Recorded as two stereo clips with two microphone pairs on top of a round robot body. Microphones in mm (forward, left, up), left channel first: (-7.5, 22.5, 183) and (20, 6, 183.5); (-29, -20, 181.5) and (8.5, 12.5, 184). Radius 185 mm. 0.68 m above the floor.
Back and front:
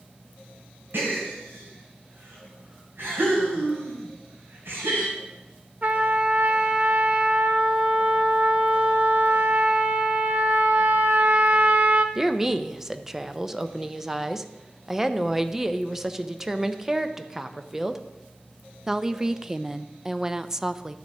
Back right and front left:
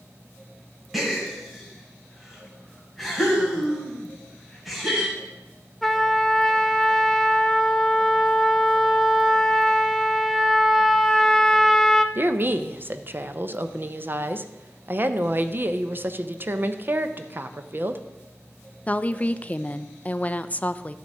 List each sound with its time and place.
0.9 s a gasp: 50° right, 1.6 m
5.8 s a trumpet: 60° right, 1.0 m
12.2 s a woman speaking: 40° left, 0.9 m
18.9 s a woman speaking: 100° right, 0.6 m